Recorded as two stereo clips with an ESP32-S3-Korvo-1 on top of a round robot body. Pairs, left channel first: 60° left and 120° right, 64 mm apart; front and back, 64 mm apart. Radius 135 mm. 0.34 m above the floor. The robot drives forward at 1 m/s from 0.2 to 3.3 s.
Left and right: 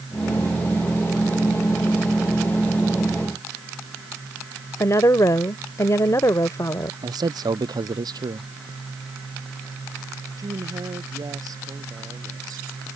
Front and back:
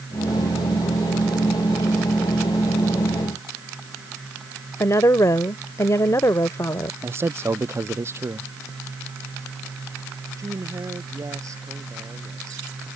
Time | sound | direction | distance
4.8 | a woman speaking | 30° left | ?
7.0 | a man speaking | 130° right | ?
10.4 | a woman speaking | 145° right | ?